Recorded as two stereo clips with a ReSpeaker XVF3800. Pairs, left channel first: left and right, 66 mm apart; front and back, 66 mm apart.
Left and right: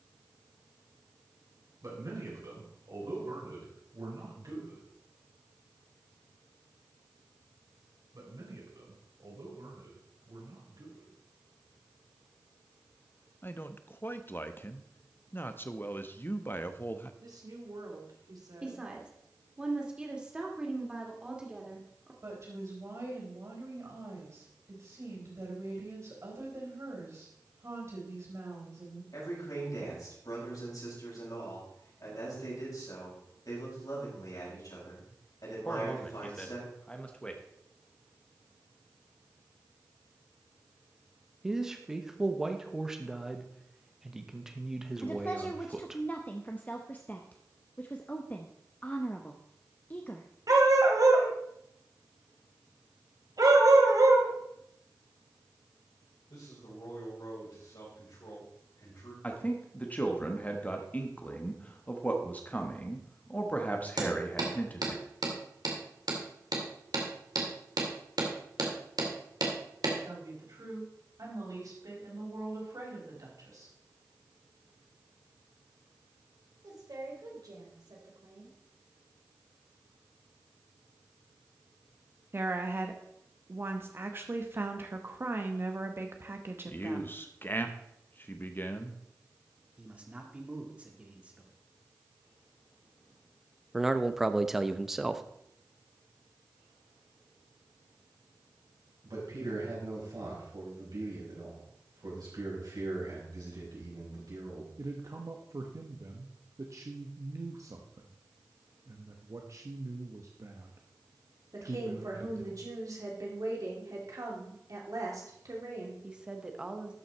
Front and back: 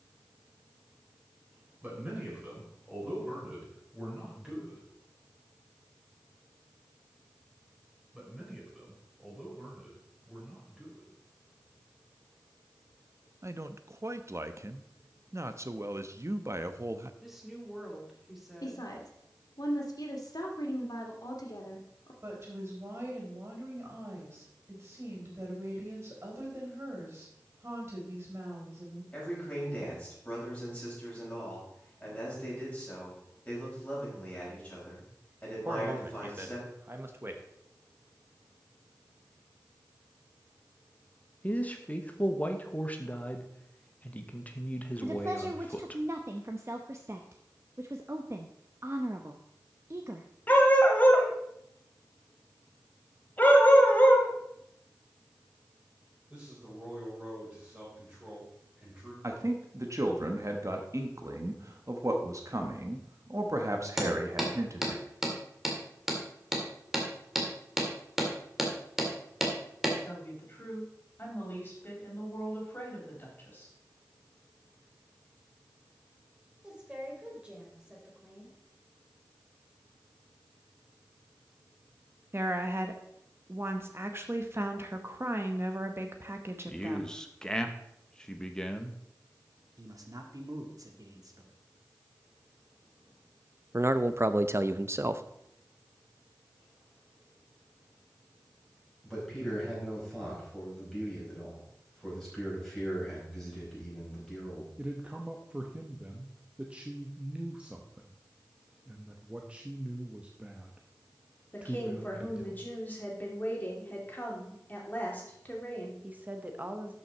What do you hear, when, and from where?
1.8 s a man speaking: 115° right, 4.5 m; by 4.8 s 95° right, 4.5 m
8.1 s a man speaking: 95° right, 3.5 m
13.4 s a man speaking: 145° left, 0.7 m
17.2 s a woman speaking: 95° right, 2.5 m
18.6 s a woman speaking: 15° right, 2.5 m
22.2 s a woman speaking: 130° right, 4.5 m
29.1 s a man speaking: 70° left, 5 m
35.6 s a man speaking: 155° left, 1.1 m
41.4 s a man speaking: 20° right, 1.0 m
45.0 s a woman speaking: 150° left, 0.7 m
50.5 s a dog barking: 65° right, 1.7 m
56.3 s a man speaking: 110° left, 4 m
59.2 s a man speaking: 155° left, 1.0 m
64.0 s hammering: 95° right, 2.0 m
70.0 s a woman speaking: 60° right, 3.5 m
76.6 s a woman speaking: 105° right, 3 m
82.3 s a woman speaking: 135° right, 0.9 m
86.7 s a man speaking: 70° left, 0.9 m
89.8 s a man speaking: 160° right, 1.6 m
93.7 s a man speaking: 170° right, 0.5 m
99.0 s a man speaking: 85° right, 5.5 m
104.8 s a man speaking: 110° right, 0.9 m
111.5 s a woman speaking: 60° right, 3 m
116.0 s a woman speaking: 145° right, 1.1 m